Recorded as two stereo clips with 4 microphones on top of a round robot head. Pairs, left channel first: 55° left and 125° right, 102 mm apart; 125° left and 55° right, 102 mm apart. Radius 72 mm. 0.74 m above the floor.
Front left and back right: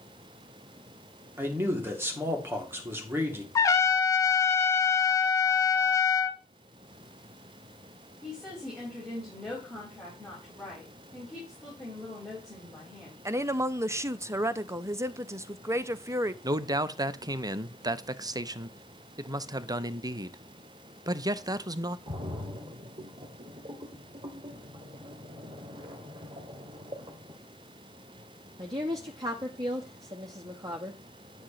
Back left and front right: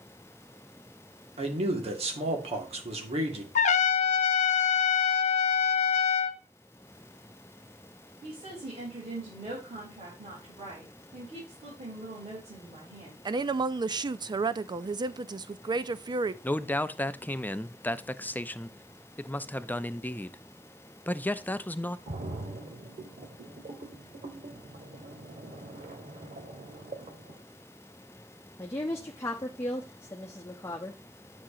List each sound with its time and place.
1.4 s a man speaking: 60° right, 2 m
3.5 s a trumpet: 115° left, 0.7 m
8.2 s a woman speaking: 30° right, 4 m
13.2 s a woman speaking: 75° right, 0.5 m
16.4 s a man speaking: 165° right, 0.6 m
22.1 s a splash: 80° right, 1.5 m
28.6 s a woman speaking: 175° right, 1.0 m